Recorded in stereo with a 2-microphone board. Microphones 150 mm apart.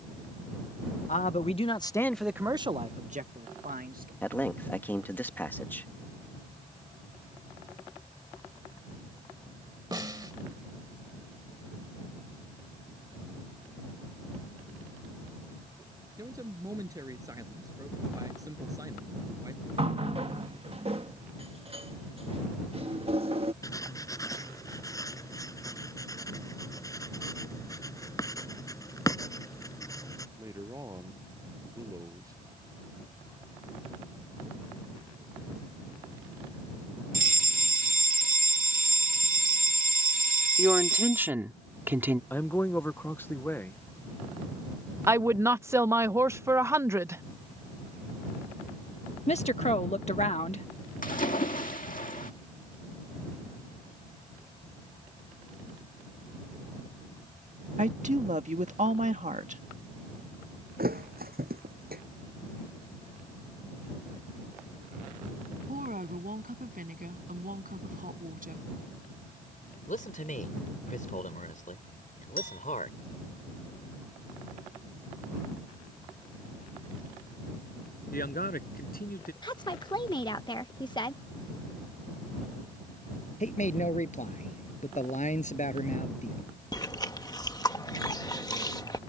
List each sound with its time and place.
1.1 s a man speaking: 55° left (ahead or behind); by 4.1 s 70° right (ahead or behind)
4.2 s a man speaking: 10° left (ahead or behind)
9.9 s a snare drum: 25° right (ahead or behind)
16.2 s a man speaking: 25° right (ahead or behind)
19.8 s a running tap: 40° right (ahead or behind)
23.6 s writing: 20° left (ahead or behind)
30.4 s a man speaking: 20° right (ahead or behind)
37.1 s a fire alarm: 65° right (ahead or behind)
40.6 s a woman speaking: 15° right (ahead or behind)
42.3 s a man speaking: 15° left (ahead or behind)
45.1 s a woman speaking: 20° right (ahead or behind)
49.3 s a woman speaking: 45° left (ahead or behind)
51.0 s a splash: 65° left (ahead or behind)
57.8 s a woman speaking: 55° right (ahead or behind)
60.8 s a thud: 85° right
65.7 s a woman speaking: 65° right (ahead or behind)
69.9 s a man speaking: 60° left (ahead or behind)
72.4 s a clink: 90° left
78.1 s a man speaking: 75° left (ahead or behind)
79.4 s a woman speaking: 30° left (ahead or behind)
83.4 s a man speaking: 55° left (ahead or behind)
86.7 s chewing: 25° left (ahead or behind)